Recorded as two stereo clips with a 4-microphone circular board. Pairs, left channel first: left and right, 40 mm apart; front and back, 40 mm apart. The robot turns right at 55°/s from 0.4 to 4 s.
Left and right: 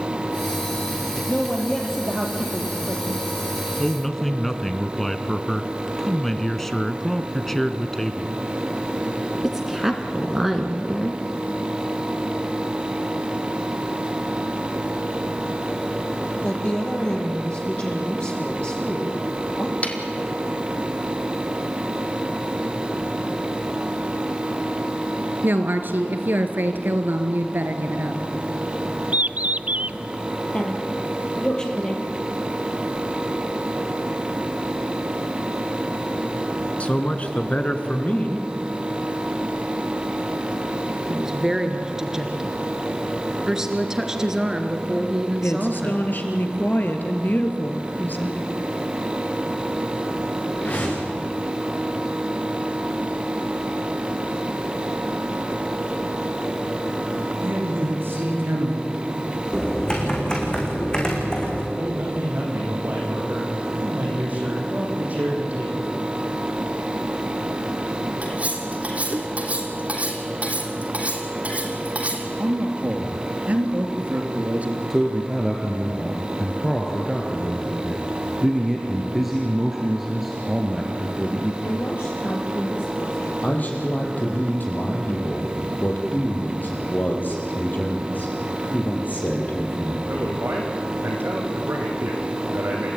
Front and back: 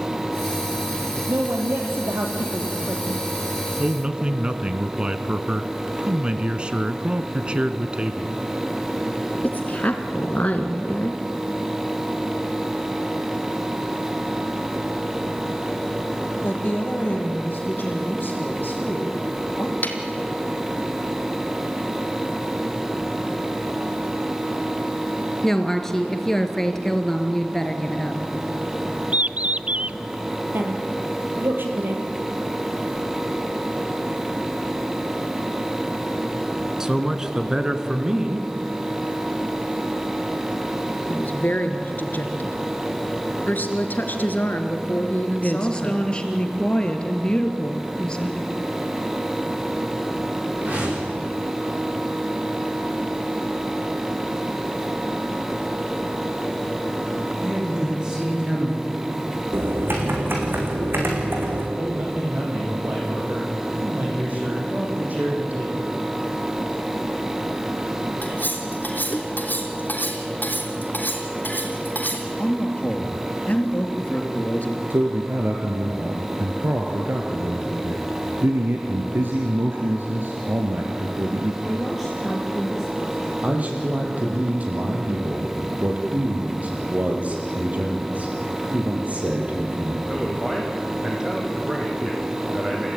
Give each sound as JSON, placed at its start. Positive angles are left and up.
{"t": 1.3, "sound": "a woman speaking", "azimuth_deg": 140, "distance_m": 4.0}
{"t": 3.8, "sound": "a man speaking", "azimuth_deg": 150, "distance_m": 1.2}
{"t": 9.4, "sound": "a woman speaking", "azimuth_deg": -5, "distance_m": 1.6}
{"t": 16.4, "sound": "a woman speaking", "azimuth_deg": 45, "distance_m": 5.0}
{"t": 19.8, "sound": "a snare drum", "azimuth_deg": 40, "distance_m": 2.5}
{"t": 25.4, "sound": "a woman speaking", "azimuth_deg": -80, "distance_m": 2.5}
{"t": 29.1, "sound": "a bird", "azimuth_deg": -130, "distance_m": 0.5}
{"t": 30.5, "sound": "a woman speaking", "azimuth_deg": 160, "distance_m": 4.0}
{"t": 36.8, "sound": "a man speaking", "azimuth_deg": 115, "distance_m": 2.0}
{"t": 41.1, "sound": "a woman speaking", "azimuth_deg": -15, "distance_m": 2.5}
{"t": 45.4, "sound": "a woman speaking", "azimuth_deg": 65, "distance_m": 2.5}
{"t": 50.6, "sound": "a whoosh", "azimuth_deg": 140, "distance_m": 9.5}
{"t": 57.4, "sound": "a man speaking", "azimuth_deg": -110, "distance_m": 8.5}
{"t": 59.5, "sound": "typing on a keyboard", "azimuth_deg": 160, "distance_m": 4.5}
{"t": 61.8, "sound": "a man speaking", "azimuth_deg": -135, "distance_m": 7.0}
{"t": 68.2, "sound": "cutlery clinking", "azimuth_deg": -35, "distance_m": 3.0}
{"t": 72.4, "sound": "a man speaking", "azimuth_deg": -40, "distance_m": 3.5}
{"t": 74.9, "sound": "a man speaking", "azimuth_deg": -170, "distance_m": 2.0}
{"t": 81.6, "sound": "a woman speaking", "azimuth_deg": 85, "distance_m": 3.5}
{"t": 83.4, "sound": "a man speaking", "azimuth_deg": 130, "distance_m": 5.0}
{"t": 90.1, "sound": "a man speaking", "azimuth_deg": -105, "distance_m": 5.5}